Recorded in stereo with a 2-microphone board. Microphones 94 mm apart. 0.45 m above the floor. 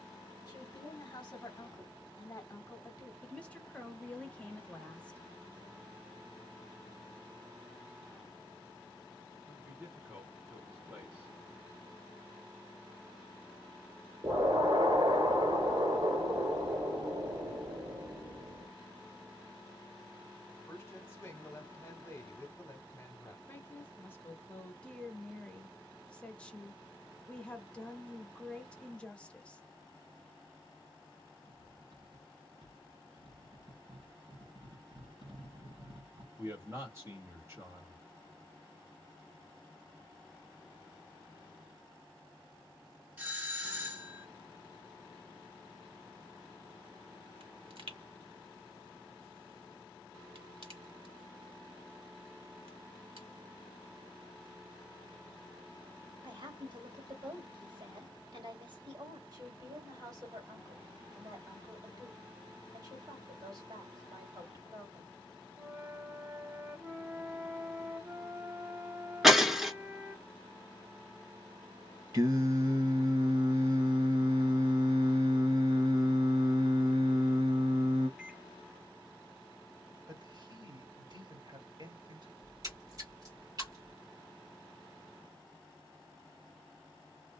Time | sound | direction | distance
0.5 | a woman speaking | 30° left (ahead or behind) | 1.2 m
3.2 | a woman speaking | 15° left (ahead or behind) | 1.2 m
9.5 | a man speaking | 20° right (ahead or behind) | 1.6 m
14.2 | an explosion | 60° right (ahead or behind) | 1.4 m
20.7 | a woman speaking | 25° left (ahead or behind) | 1.2 m
23.5 | a woman speaking | 25° left (ahead or behind) | 1.0 m
24.8 | a woman speaking | 10° left (ahead or behind) | 0.8 m
31.5 | cutlery clinking | 65° right (ahead or behind) | 1.7 m
36.4 | a man speaking | 30° right (ahead or behind) | 1.5 m
43.2 | a doorbell | 20° right (ahead or behind) | 1.4 m
47.4 | a pop | 70° right (ahead or behind) | 1.1 m
56.2 | a woman speaking | 55° right (ahead or behind) | 1.6 m
59.3 | a woman speaking | 45° right (ahead or behind) | 2.0 m
65.6 | a flute | 20° right (ahead or behind) | 0.6 m
69.2 | breaking glass | 5° right (ahead or behind) | 0.8 m
72.1 | singing | 40° right (ahead or behind) | 0.9 m
78.2 | a microwave | 15° right (ahead or behind) | 0.9 m
80.1 | a man speaking | 50° right (ahead or behind) | 1.8 m
82.4 | a splash | 40° right (ahead or behind) | 1.7 m